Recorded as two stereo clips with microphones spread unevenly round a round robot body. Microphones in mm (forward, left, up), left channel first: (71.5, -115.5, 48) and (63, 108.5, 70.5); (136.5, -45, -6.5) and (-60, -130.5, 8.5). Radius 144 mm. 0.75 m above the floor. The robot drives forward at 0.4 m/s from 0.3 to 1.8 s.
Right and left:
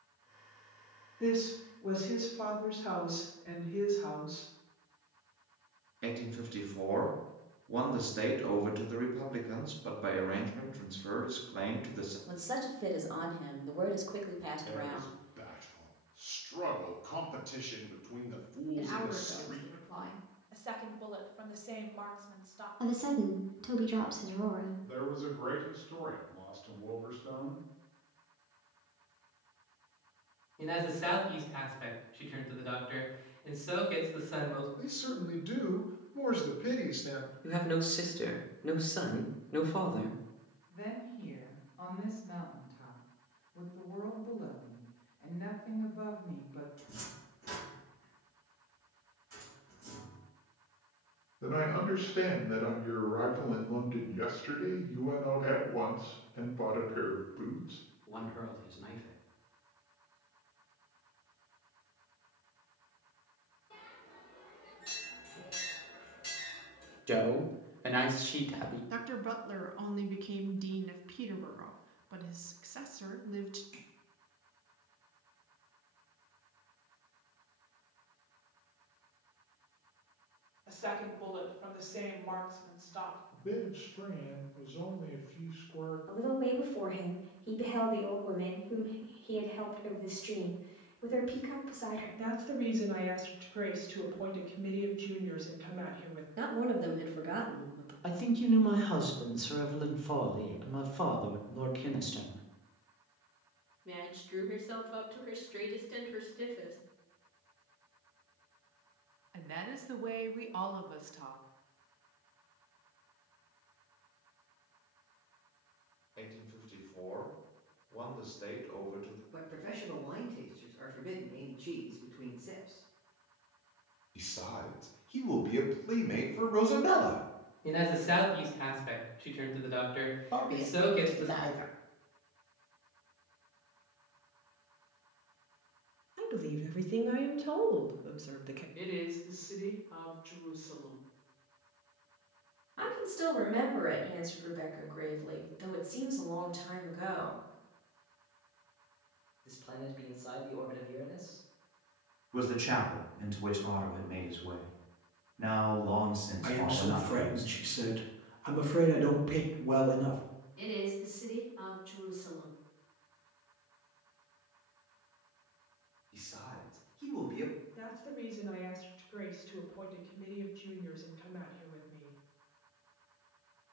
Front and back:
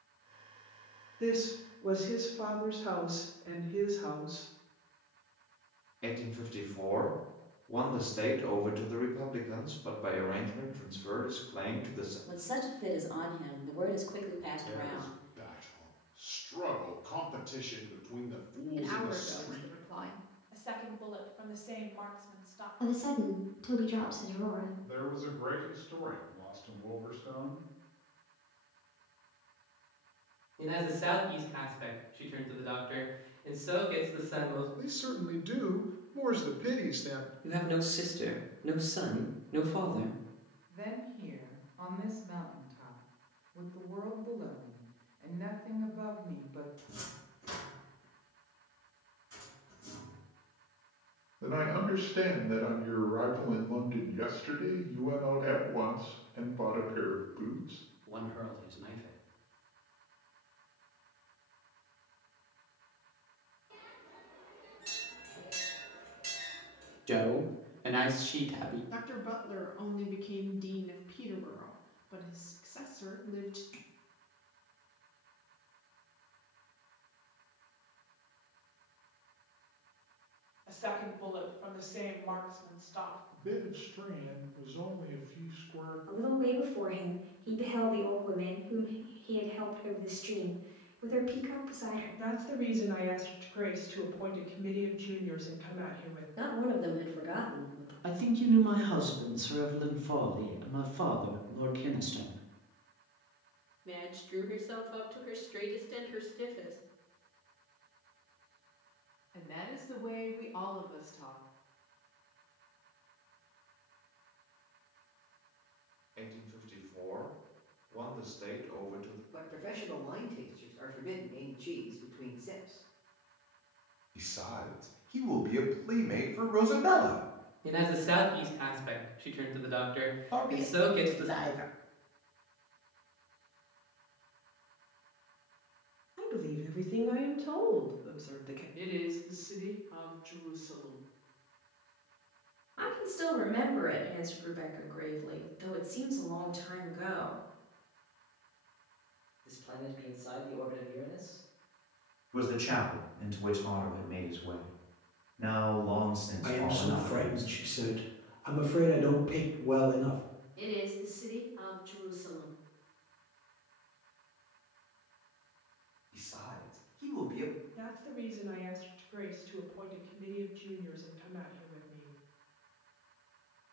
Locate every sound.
1.2 s a woman speaking: 170° right, 1.2 m
6.0 s a man speaking: 115° left, 1.2 m
12.3 s a woman speaking: 160° left, 0.7 m
14.6 s a man speaking: 125° left, 1.6 m
18.8 s a woman speaking: 160° right, 0.9 m
20.5 s a woman speaking: 150° left, 0.7 m
22.8 s a woman speaking: 35° left, 0.8 m
24.8 s a man speaking: 140° left, 1.9 m
30.6 s a man speaking: 165° right, 1.9 m
34.8 s a man speaking: 125° right, 0.8 m
37.4 s a man speaking: 150° right, 0.6 m
40.7 s a woman speaking: 115° right, 0.8 m
46.8 s a cupboard door: 150° left, 1.8 m
51.4 s a man speaking: 120° right, 1.1 m
58.1 s a man speaking: 155° right, 1.0 m
63.7 s a bell: 160° right, 1.3 m
67.1 s a man speaking: 175° left, 0.6 m
68.9 s a woman speaking: 85° left, 0.6 m
73.7 s tapping: 150° left, 0.7 m
80.7 s a woman speaking: 155° left, 1.9 m
83.3 s a man speaking: 140° right, 0.6 m
86.1 s a woman speaking: 150° right, 1.6 m
92.2 s a woman speaking: 150° left, 1.2 m
96.4 s a woman speaking: 130° left, 0.8 m
98.0 s a woman speaking: 170° right, 0.7 m
103.8 s a woman speaking: straight behind, 1.2 m
109.3 s a woman speaking: 95° left, 0.6 m
116.2 s a man speaking: 130° right, 1.0 m
119.3 s a man speaking: 125° left, 1.6 m
124.2 s a man speaking: 80° right, 0.8 m
127.6 s a man speaking: 145° right, 1.0 m
130.3 s a man speaking: 55° right, 0.9 m
136.2 s a woman speaking: 120° left, 0.6 m
138.8 s a woman speaking: 155° right, 1.0 m
142.8 s a woman speaking: 145° left, 2.0 m
149.4 s a man speaking: 170° right, 1.1 m
152.3 s a man speaking: 145° left, 1.6 m
156.4 s a man speaking: 125° left, 1.0 m
160.6 s a woman speaking: 165° right, 1.9 m
166.1 s a man speaking: 155° left, 2.0 m
167.8 s a woman speaking: 150° right, 1.2 m